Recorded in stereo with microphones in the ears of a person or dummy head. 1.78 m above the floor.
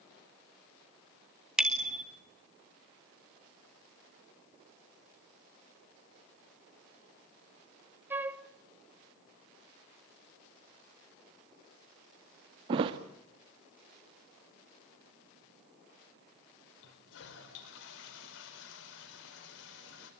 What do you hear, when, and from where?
1.6 s a bicycle bell: 5° right (ahead or behind), 2.5 m
8.1 s a flute: 10° right (ahead or behind), 1.0 m
12.7 s a thud: 25° right (ahead or behind), 1.3 m
16.8 s a toilet flushing: 70° left (ahead or behind), 5 m